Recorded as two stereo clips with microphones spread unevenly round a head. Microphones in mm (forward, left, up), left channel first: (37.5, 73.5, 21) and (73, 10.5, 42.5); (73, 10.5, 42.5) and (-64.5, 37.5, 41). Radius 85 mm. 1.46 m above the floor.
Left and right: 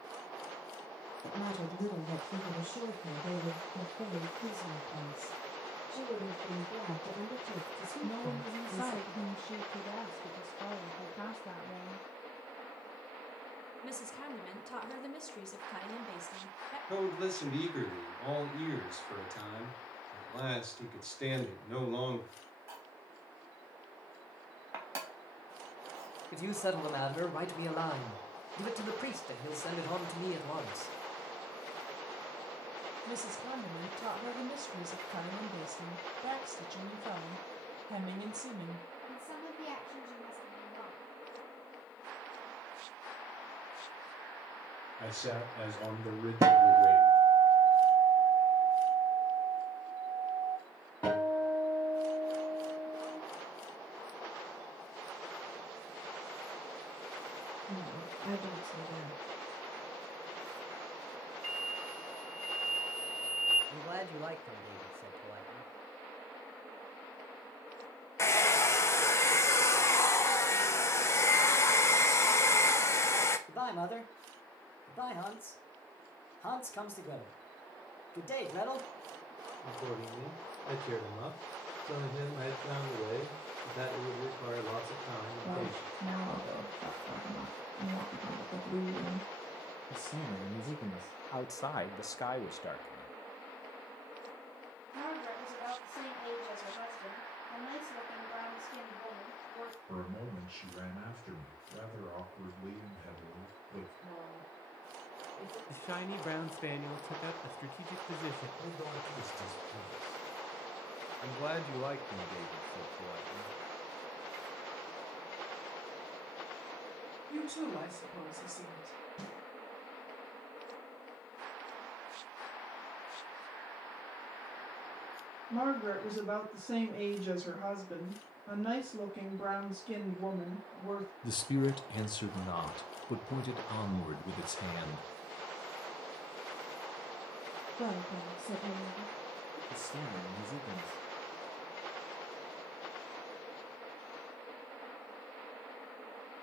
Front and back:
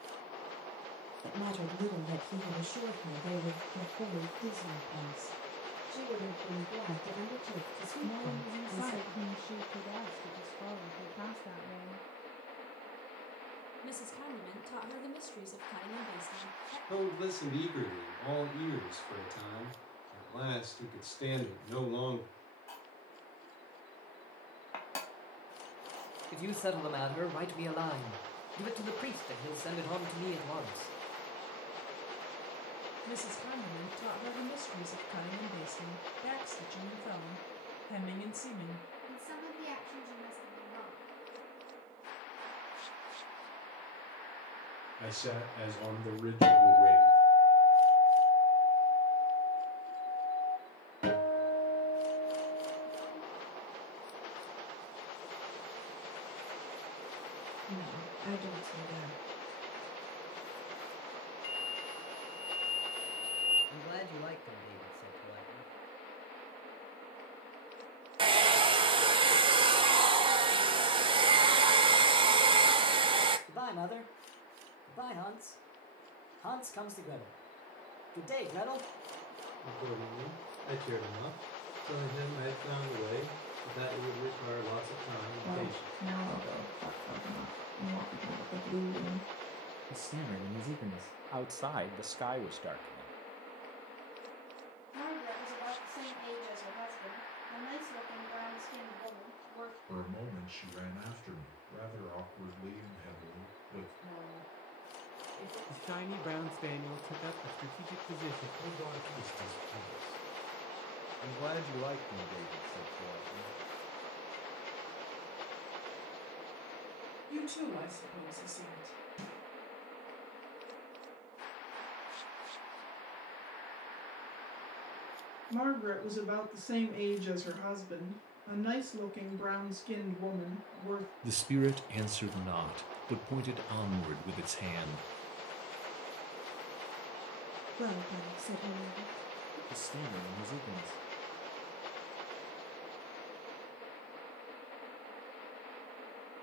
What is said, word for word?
It mattered little that he had assured her they would fulfill his likewise. She would have been glad to undertake to see no one was in sight whom she could ask to just follow if they passed that way. Missus Candyman taught her the mysteries of cutting and basting. Toad listened eagerly, all ears for a time. At last he could stand it no longer. If you settle the matter, write me a line. Give it to the priest and he'll send it on to me at once. Missus Condiment taught her the mysteries of cutting and basting, backstitching and felling, hemming and seaming. And some of the actions you must have wrong. I sat as on the ridge of a wave. No, I don't say that. I'm glad you like them, David said politely. Goodbye, Mother. Goodbye, Hans. Hans comes to Gretel. Good day, Gretel. Accordingly, I cheered him up, telling him I had found a way, but that it would require lots of time and well, patience. Now I'll go. Stop talking off. I want to come with the blue room. The summer in his eagerness. Outside, the sky was darkening. Margaret was about the same age as her husband, a nice-looking brown-skinned woman. For a moment, she ran after me, rather awkwardly and heavily, but... Uh, the shiny brown spaniel took up a strategic position. Hold on to this please. I'm glad you like them, David said politely. You too, I suppose, he seemed. Margaret was about the same age as her husband, a nice-looking brown-skinned woman worth... The spirit answered not, but pointed onward with its hand. Well done, said her mother. The stammer in his eagerness.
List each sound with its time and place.
1.2 s a woman speaking: 115° left, 0.9 m; by 9.0 s 135° right, 4.5 m
8.0 s a woman speaking: 55° left, 1.1 m
13.8 s a woman speaking: 45° left, 1.7 m
16.9 s a man speaking: 40° left, 2.5 m
22.7 s cutlery clinking: 80° right, 1.0 m
26.3 s a man speaking: 65° left, 1.3 m
33.1 s a woman speaking: 35° right, 0.9 m
39.1 s a woman speaking: 165° right, 2.5 m
45.0 s a man speaking: 130° right, 3.5 m
46.4 s a guitar: 60° right, 0.5 m
51.0 s a guitar: 155° right, 3 m
57.7 s a woman speaking: 135° right, 2.5 m
61.4 s an explosion: 40° left, 2 m
63.7 s a man speaking: 5° right, 1.0 m
68.2 s a hair dryer: 125° left, 0.5 m
73.5 s a man speaking: 60° left, 1.8 m
79.6 s a man speaking: 135° right, 3.5 m
85.4 s a woman speaking: 130° right, 2 m
89.9 s a man speaking: 170° right, 0.7 m
91.3 s a man speaking: 110° left, 0.7 m
94.9 s a woman speaking: 135° right, 3 m
99.9 s a man speaking: 135° right, 2.5 m
104.0 s a woman speaking: 150° right, 3.5 m
105.7 s a man speaking: 60° left, 0.6 m
108.6 s a man speaking: 75° left, 1.6 m
111.2 s a man speaking: 55° left, 0.8 m
117.3 s a woman speaking: 140° right, 4 m
119.2 s a snare drum: 140° right, 4.5 m
125.5 s a woman speaking: 155° right, 2.0 m
131.2 s a man speaking: 130° left, 0.6 m
137.8 s a woman speaking: 170° left, 1.0 m
139.7 s a man speaking: 135° right, 0.8 m